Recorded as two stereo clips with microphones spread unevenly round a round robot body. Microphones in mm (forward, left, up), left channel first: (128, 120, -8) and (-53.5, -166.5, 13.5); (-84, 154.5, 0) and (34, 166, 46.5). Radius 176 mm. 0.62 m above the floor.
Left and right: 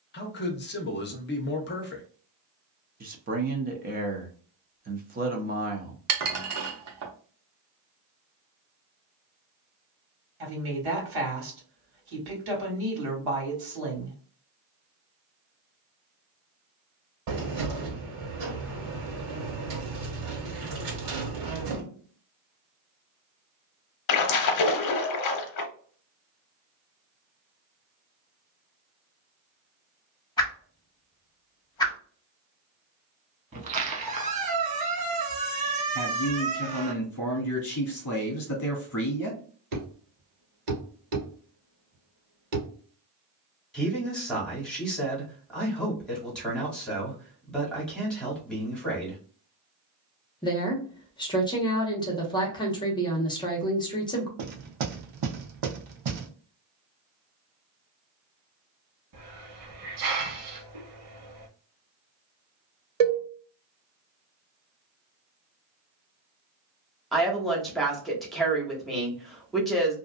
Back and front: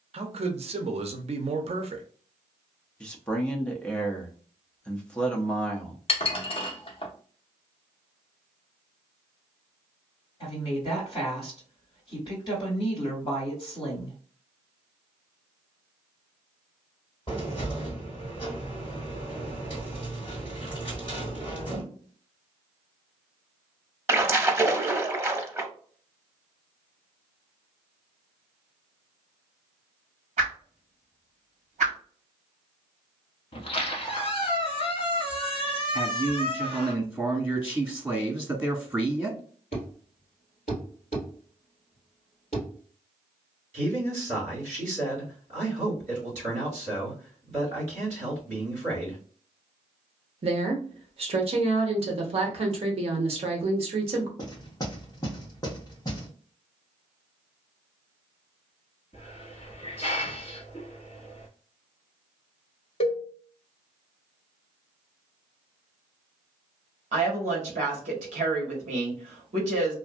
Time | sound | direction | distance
0.1 | a man speaking | 35° left | 0.7 m
3.0 | a man speaking | 165° right | 0.6 m
6.1 | dishes clattering | 170° right | 0.8 m
10.4 | a woman speaking | 120° right | 1.7 m
17.3 | a cupboard door | 105° right | 1.7 m
24.1 | a splash | 45° left | 0.6 m
30.4 | a whoosh | 10° right | 1.1 m
33.5 | a squeak | 165° right | 0.6 m
35.9 | a man speaking | 85° left | 1.4 m
39.7 | a thud | 105° right | 1.7 m
43.7 | a man speaking | 25° right | 1.5 m
50.4 | a woman speaking | straight ahead | 0.9 m
54.4 | knocking | 130° right | 0.8 m
59.1 | a hiss | 110° right | 1.3 m
63.0 | a cowbell | 135° right | 1.4 m
67.1 | a woman speaking | 30° right | 1.1 m